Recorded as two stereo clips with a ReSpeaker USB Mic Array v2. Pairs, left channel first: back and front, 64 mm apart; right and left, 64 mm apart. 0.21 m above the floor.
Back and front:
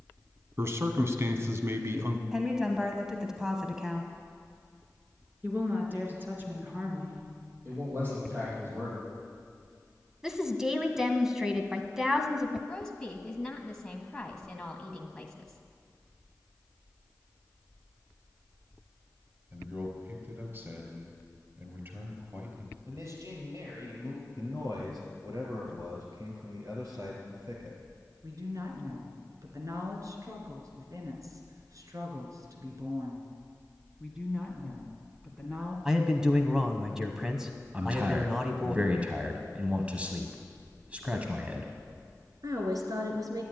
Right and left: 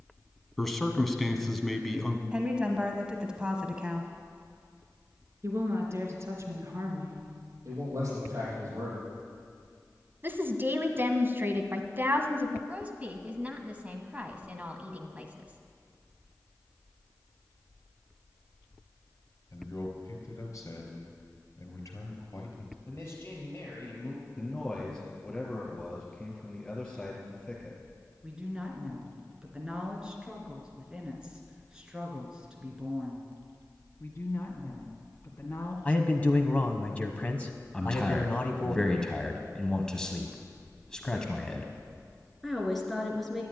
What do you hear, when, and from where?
0.6 s a man speaking: 5° right, 1.3 m
2.3 s a woman speaking: 55° left, 1.2 m
5.4 s a woman speaking: 55° left, 3 m
7.7 s a man speaking: 50° left, 7.5 m
10.2 s a woman speaking: 75° left, 1.2 m
12.7 s a woman speaking: 115° left, 1.4 m
19.5 s a man speaking: 55° right, 3.5 m
22.9 s a man speaking: 40° right, 5.5 m
24.4 s a man speaking: 10° right, 4 m
28.2 s a woman speaking: 15° left, 2.5 m
34.0 s a woman speaking: 75° right, 2 m
35.9 s a man speaking: 70° right, 1.0 m
37.7 s a man speaking: 25° right, 1.1 m
42.4 s a woman speaking: straight ahead, 2.5 m